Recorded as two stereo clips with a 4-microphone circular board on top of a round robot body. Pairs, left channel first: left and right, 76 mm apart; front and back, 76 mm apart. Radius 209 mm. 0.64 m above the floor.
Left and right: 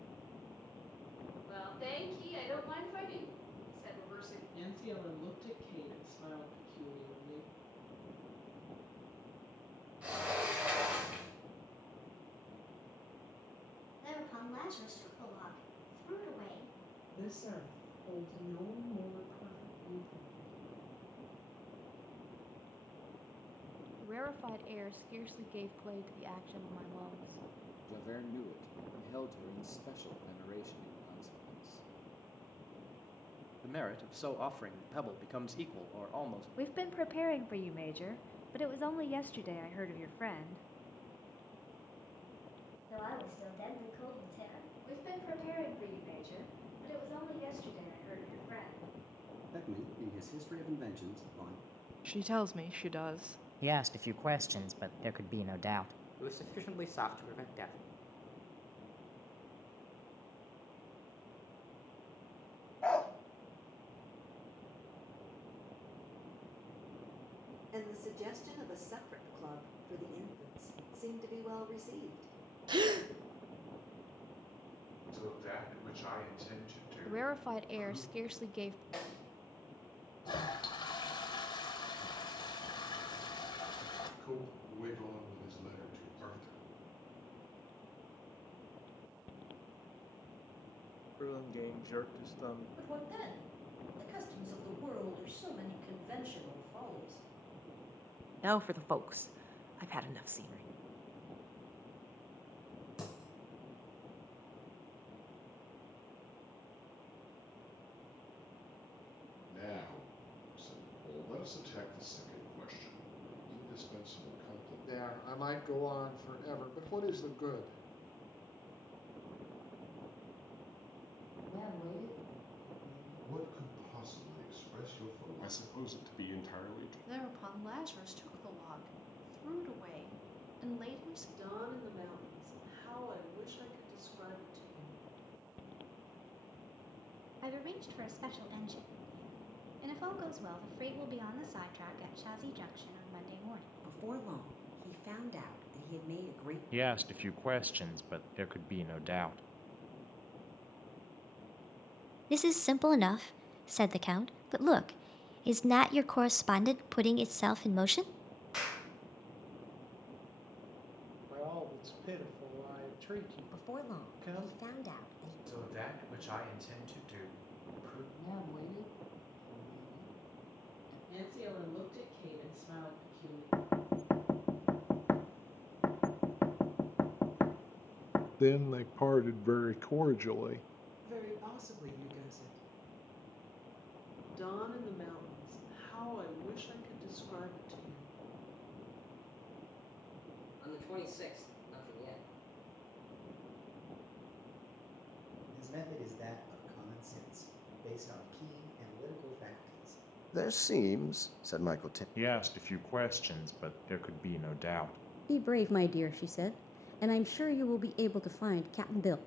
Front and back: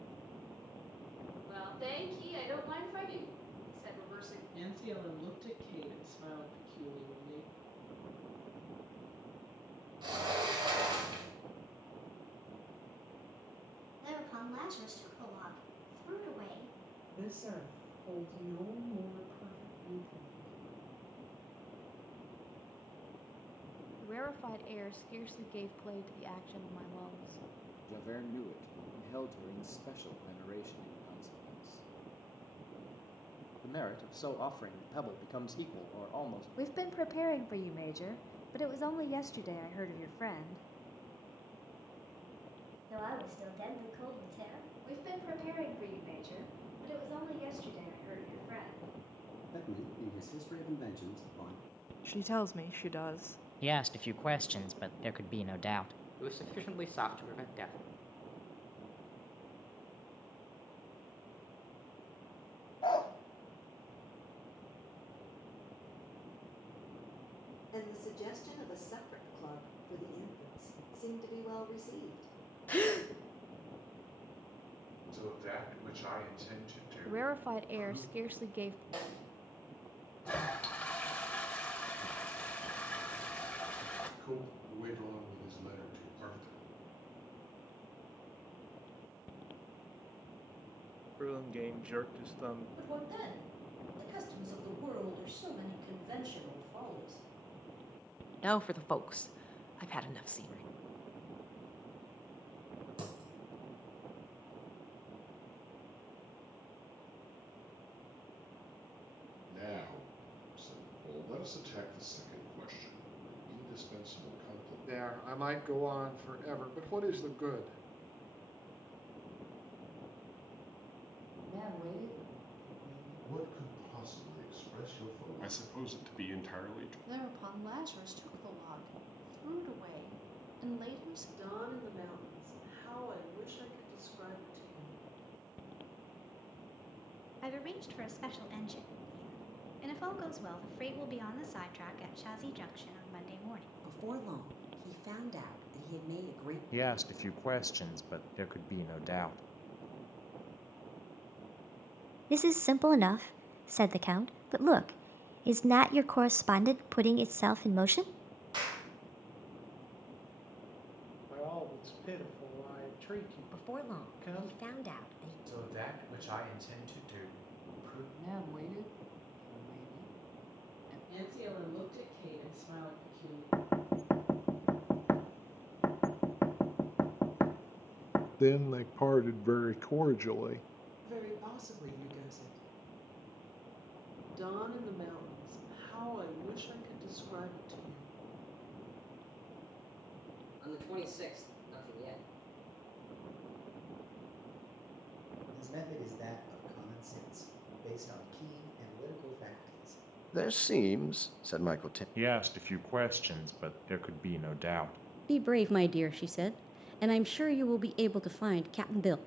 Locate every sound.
1.5 s a woman speaking: 175° left, 9.5 m
4.5 s a woman speaking: 165° left, 10 m
10.0 s a sliding door: 160° right, 3 m
14.0 s a woman speaking: 165° left, 8 m
17.1 s a woman speaking: 120° left, 5 m
24.0 s a woman speaking: 50° right, 1.0 m
27.9 s a man speaking: 55° left, 0.9 m
33.6 s a man speaking: straight ahead, 1.0 m
36.6 s a woman speaking: 30° left, 0.9 m
42.9 s a woman speaking: 145° left, 4.5 m
44.9 s a woman speaking: 150° left, 8 m
49.5 s a man speaking: 40° right, 1.9 m
52.0 s a woman speaking: 25° right, 0.5 m
53.6 s a man speaking: 65° right, 0.6 m
56.2 s a man speaking: 60° left, 1.3 m
62.8 s a dog barking: 15° left, 0.8 m
67.7 s a woman speaking: 40° right, 2.5 m
72.7 s a gasp: 70° right, 0.7 m
75.1 s a man speaking: 160° left, 10 m
77.0 s a woman speaking: 160° right, 0.8 m
78.9 s a snare drum: 175° left, 3.5 m
80.2 s a toilet flushing: 75° left, 1.1 m
84.2 s a man speaking: 175° left, 6.5 m
91.2 s a man speaking: 105° left, 1.1 m
92.8 s a woman speaking: 160° right, 4.5 m
98.4 s a woman speaking: 60° right, 0.7 m
103.0 s a dropped coin: 170° right, 4 m
109.5 s a man speaking: 165° left, 9 m
114.9 s a man speaking: 110° left, 1.8 m
121.4 s a woman speaking: 145° left, 3.5 m
123.3 s a man speaking: 110° right, 6.5 m
125.4 s a man speaking: 90° left, 1.7 m
127.1 s a woman speaking: 170° right, 1.8 m
131.4 s a woman speaking: 120° right, 3.5 m
137.4 s a woman speaking: 85° right, 1.8 m
143.8 s a woman speaking: 150° right, 2 m
146.7 s a man speaking: 25° right, 0.6 m
152.3 s a woman speaking: 170° right, 0.5 m
158.5 s a clap: 170° right, 4 m
161.3 s a man speaking: 75° right, 2 m
163.4 s a woman speaking: 70° left, 1.4 m
165.5 s a man speaking: 170° right, 4 m
168.1 s a woman speaking: 100° left, 2 m
171.1 s a woman speaking: 160° right, 5 m
173.5 s knocking: 45° left, 1.0 m
178.4 s a man speaking: 45° left, 0.6 m
181.0 s a woman speaking: 140° right, 2.5 m
184.3 s a woman speaking: 165° left, 3 m
190.6 s a man speaking: 150° left, 9 m
195.5 s a man speaking: 140° right, 4 m
200.3 s a man speaking: 70° left, 0.7 m
202.2 s a man speaking: 130° left, 1.0 m
205.3 s a woman speaking: 95° left, 0.6 m